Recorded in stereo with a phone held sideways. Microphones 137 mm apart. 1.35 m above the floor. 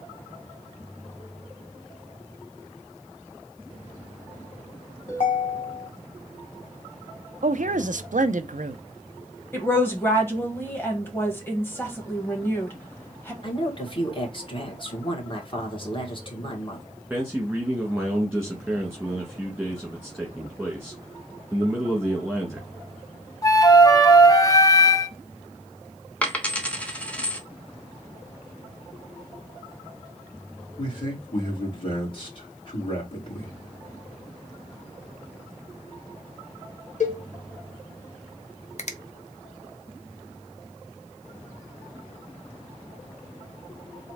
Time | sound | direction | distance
5.1 | a ringtone | 70° left (ahead or behind) | 2 m
7.4 | a woman speaking | 70° right (ahead or behind) | 0.5 m
9.5 | a woman speaking | 15° left (ahead or behind) | 1.9 m
13.4 | a woman speaking | 40° left (ahead or behind) | 1.8 m
17.1 | a man speaking | centre (ahead or behind) | 1.5 m
23.4 | a flute | 25° left (ahead or behind) | 0.7 m
26.2 | a dropped coin | 10° left (ahead or behind) | 0.9 m
30.8 | a man speaking | 40° left (ahead or behind) | 2.5 m
37.0 | a cowbell | 65° left (ahead or behind) | 1.3 m
38.8 | a finger snap | 55° left (ahead or behind) | 0.7 m